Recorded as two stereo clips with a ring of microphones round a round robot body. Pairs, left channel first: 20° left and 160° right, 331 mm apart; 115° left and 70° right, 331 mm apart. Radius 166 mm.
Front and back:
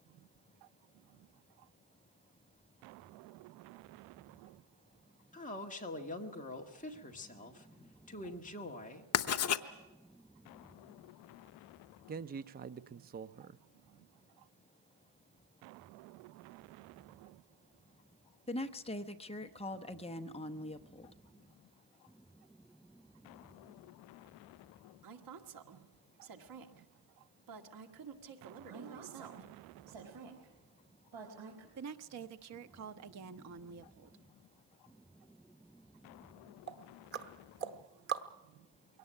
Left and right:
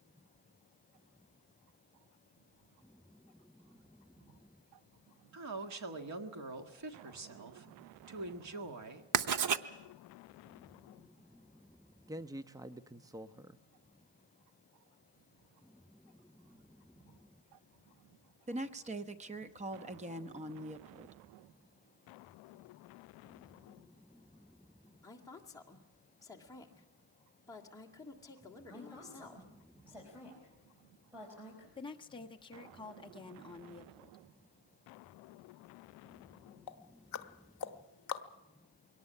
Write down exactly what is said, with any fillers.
How shall a young girl fit herself to enjoy? Genji tried to console her. The next day, the curate called again on Leopold. I thought so, said Frank. But I couldn't take the liberty myself, said Frank. But I could. The next day, the curate called again on Leopold.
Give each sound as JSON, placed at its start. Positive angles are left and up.
{"t": 5.3, "sound": "a woman speaking", "azimuth_deg": -40, "distance_m": 1.8}
{"t": 9.1, "sound": "writing", "azimuth_deg": -25, "distance_m": 0.8}
{"t": 12.1, "sound": "a man speaking", "azimuth_deg": -135, "distance_m": 0.5}
{"t": 18.5, "sound": "a woman speaking", "azimuth_deg": -25, "distance_m": 0.8}
{"t": 25.0, "sound": "a woman speaking", "azimuth_deg": -170, "distance_m": 2.0}
{"t": 28.7, "sound": "a woman speaking", "azimuth_deg": -150, "distance_m": 4.0}
{"t": 31.8, "sound": "a woman speaking", "azimuth_deg": -175, "distance_m": 1.0}
{"t": 36.7, "sound": "ticking", "azimuth_deg": 140, "distance_m": 1.0}